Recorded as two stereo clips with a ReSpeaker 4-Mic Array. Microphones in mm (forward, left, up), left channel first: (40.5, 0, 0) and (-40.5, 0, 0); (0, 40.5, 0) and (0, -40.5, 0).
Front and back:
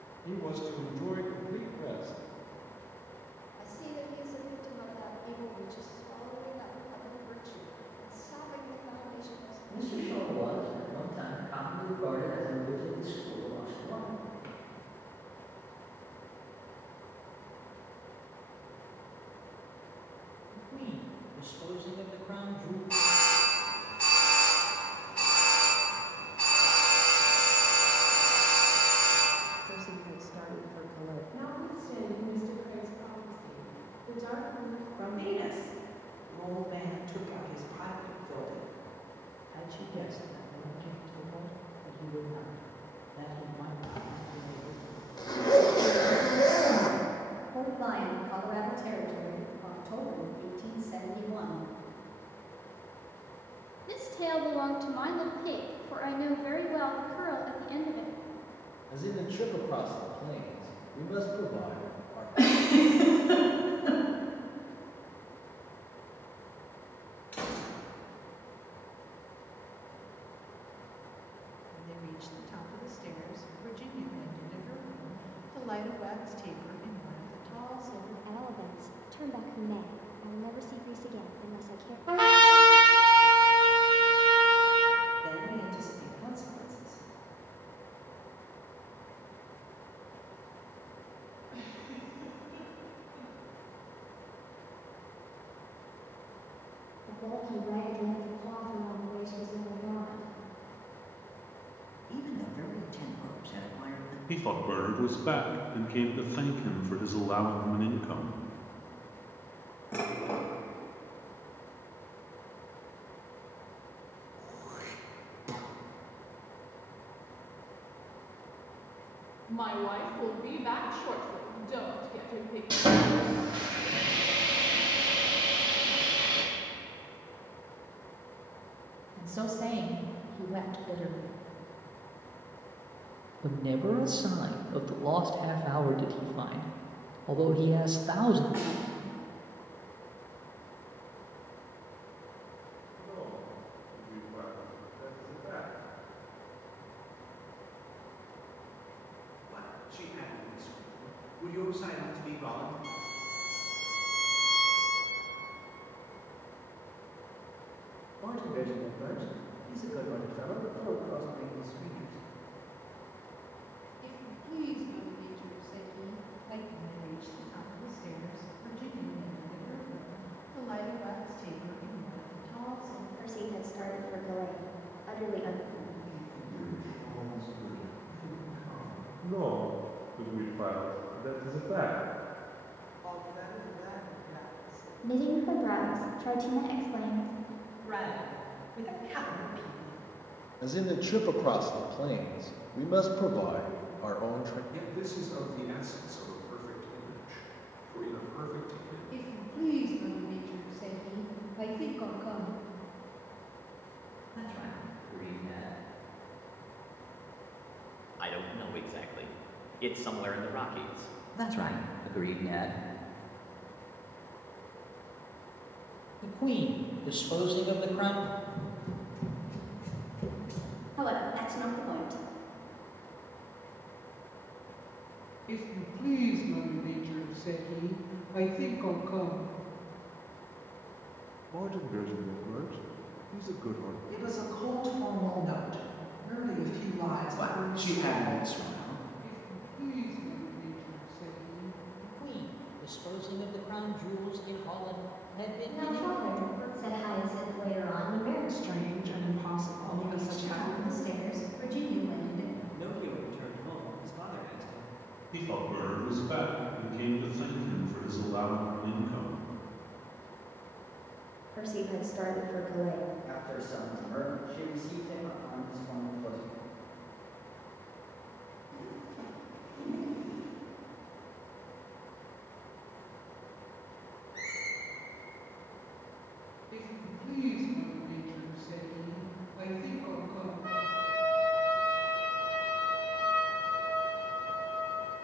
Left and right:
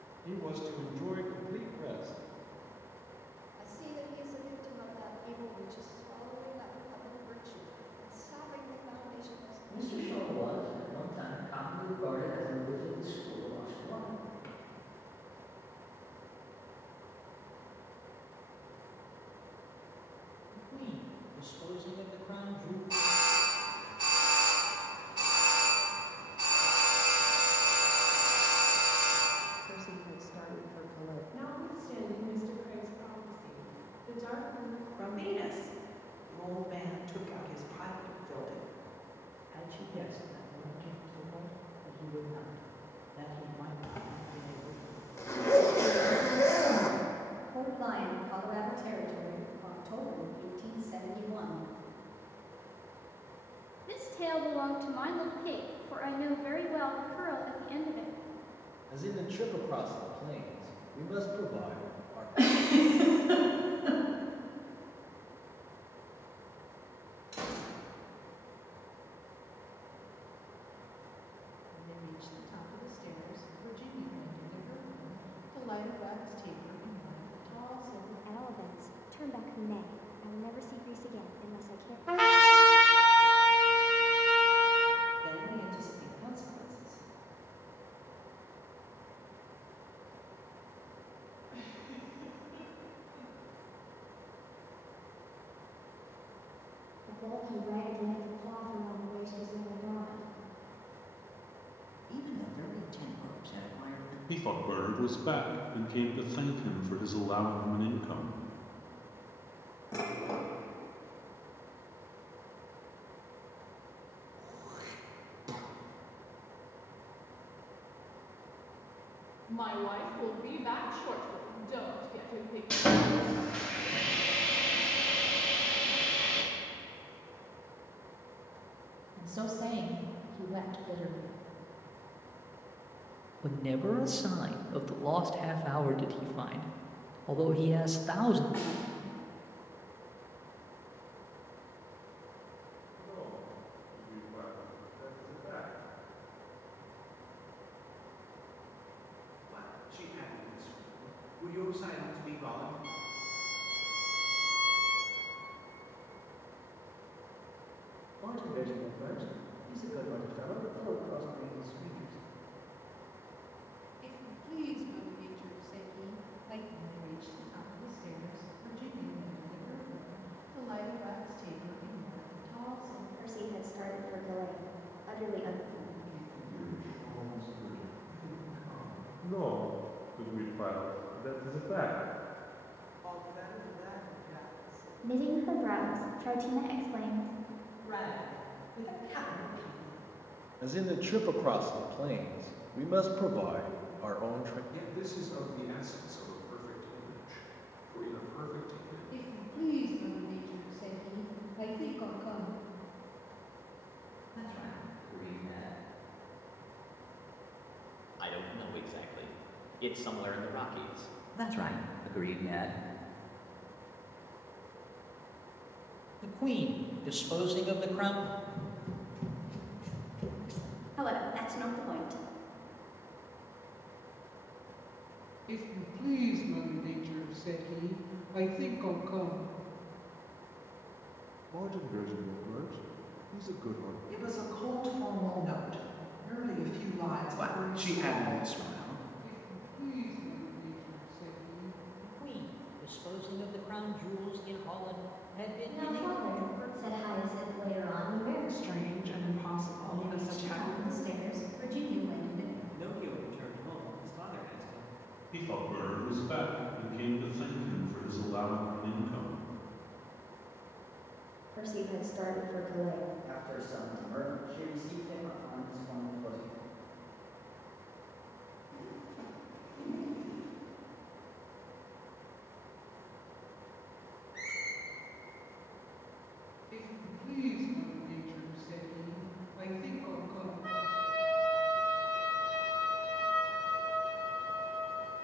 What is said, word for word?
He was to enjoy complete rest. I see that he is a victim of that evil which is swallowing up public virtue and sapping the foundation of Mister society. Shaw was, at one time, commonly regarded as an original school of martial law. The Queen, disposing of the crown jewels. Perseverance started for Colette. Notwithstanding Mister Craig's prophecy, the dark moon from Venus. The old man took out his pipe and filled it. Had she guessed that when it came to the point that he would not, that he might not have been able to. Fort Lyon, Colorado Territory, October eighteen seventy-one. This tail belonged to my little pig, for I know very well the curl at the end of it. As in the trip across the plains, we must provide our When they reached the top of the stairs, Virginia went into her room to light a wax taper in one of the tall silver. At all events, turn back who may, I will never see Greece again unless I care. Then we anticipate consequences. The bulky, ragged length of cloth around the waist was no garment. Even the very tin popes had admired the... He thought Bernard was back and came to thank him for his allowing him an income. My wife will be back shortly. Don't get impatient. And so saying, he wept bitterly. But never a sign of the lost half hour did he find, although he asked thousands. No, to be quite honest, that is a fact. What? She added with scorn. Will your silence be voluntary? Aren't you Reginald Burns? He's a good-hearted fellow, full of cross-breeding sweetness. If you please, Mother Nature, said he. Like when they reached the top of the stairs, Virginia went into her room to light a wax taper in one of the tall silver. Percy had started for Calais, utterly uncool. Keep your jaws good. Let it be calm. No, agreed Files. That is a fact. All that is a fact, Captain Sid. Knitting her brows, Tartina explains. Rag, with a capital P. As in the trip across the plains, we must provide our own train. Yet this is of the essence of a perfect image. For in a perfect image... If you please, Mother Nature, said he, I think I'll come. That's right. Green Ned. I don't know exactly. It's somewhere in the Rockies. That's right. Agreed Ned. The Queen, disposing of the crown. However, that's not the point. If you please, Mother Nature, said he, I think I'll come. Pardon Reginald Burns. He's a good heart. It was a cold, formal note. Merely a few lines. What? She added with a smile. If you please, Mother Nature, said he. The Queen, disposing of the crown jewels in Holland, had been... Now, Father, said Hyacinth later on. Very strange and impossible. They reached the top of the stairs. Virginia went into... Pinocchio returned home. His father asked him. He thought Bernard was back and came to thank him for his allowing him an income. Percy had started for Calais. After some demur, she received him on his formal footing. If you please, Mother Nature, said he, I think I'll come.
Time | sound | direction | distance
0.2 | a man speaking | 45° right | 1.4 m
3.6 | a woman speaking | 45° right | 1.2 m
9.7 | a man speaking | 125° left | 2 m
14.4 | a drawer | 135° left | 0.9 m
20.5 | a man speaking | 120° left | 1.7 m
22.9 | a doorbell | 75° right | 2.5 m
29.6 | a woman speaking | 135° left | 0.7 m
31.3 | a woman speaking | 170° left | 2.5 m
35.0 | a woman speaking | straight behind | 1.9 m
39.5 | a man speaking | 155° right | 1.5 m
43.8 | a zipper | 35° left | 0.7 m
47.5 | a woman speaking | 125° right | 2.0 m
53.9 | a woman speaking | 35° left | 0.6 m
58.9 | a man speaking | 25° right | 0.8 m
62.4 | a giggle | 45° right | 2.0 m
67.3 | a gunshot | 65° right | 1.7 m
71.7 | a woman speaking | 90° left | 1.0 m
78.2 | a woman speaking | 145° left | 0.5 m
82.1 | a trumpet | 175° right | 0.9 m
85.2 | a man speaking | 100° right | 2.5 m
91.5 | a giggle | 155° left | 2.5 m
97.1 | a woman speaking | 45° right | 2 m
102.1 | a man speaking | 60° left | 1.0 m
104.3 | a man speaking | 65° left | 0.5 m
109.9 | dishes clattering | 60° left | 1.1 m
114.4 | throat clearing | 125° right | 0.6 m
119.5 | a woman speaking | 55° left | 0.7 m
122.7 | sawing | 165° left | 1.1 m
129.2 | a woman speaking | 120° right | 1.0 m
133.4 | a man speaking | 175° right | 0.6 m
138.5 | a snare drum | 140° left | 1.5 m
143.0 | a man speaking | 135° left | 2.5 m
149.5 | a man speaking | 85° right | 1.9 m
152.8 | a violin | 100° right | 0.7 m
158.2 | a man speaking | 120° right | 1.3 m
164.0 | a woman speaking | 175° right | 1.1 m
166.7 | a woman speaking | 70° right | 1.3 m
173.2 | a woman speaking | 75° right | 1.5 m
175.7 | a man speaking | 145° right | 1.6 m
179.2 | a man speaking | 155° left | 0.6 m
183.0 | a woman speaking | 145° right | 1.6 m
185.0 | a woman speaking | 30° right | 0.8 m
187.9 | a man speaking | 110° left | 2 m
190.6 | a man speaking | 30° right | 0.6 m
194.7 | a man speaking | 130° left | 1.3 m
199.1 | a woman speaking | 90° left | 0.7 m
204.3 | a man speaking | 120° left | 1.1 m
208.2 | a man speaking | 65° left | 0.7 m
211.3 | a man speaking | 35° left | 0.6 m
216.2 | a man speaking | 5° right | 0.9 m
218.2 | running footsteps | 40° right | 2.5 m
221.0 | a woman speaking | 170° right | 1.4 m
225.5 | a woman speaking | 60° right | 1.2 m
231.5 | a man speaking | 115° right | 0.5 m
234.1 | a woman speaking | 170° right | 2.5 m
237.4 | a man speaking | 15° right | 1.0 m
239.2 | a woman speaking | 90° left | 0.9 m
242.0 | a man speaking | 25° left | 0.7 m
245.7 | a woman speaking | 65° right | 2 m
248.5 | a woman speaking | 160° left | 1.2 m
249.8 | a woman speaking | 40° right | 1.8 m
252.5 | a man speaking | 145° right | 1.3 m
255.3 | a man speaking | 155° left | 2 m
261.5 | a woman speaking | 105° right | 1.4 m
263.2 | a man speaking | 80° right | 2.5 m
268.7 | a toilet flushing | 140° left | 1.5 m
274.3 | a squeak | 170° right | 2 m
276.7 | a woman speaking | 165° left | 2 m
280.6 | a trumpet | straight behind | 1.9 m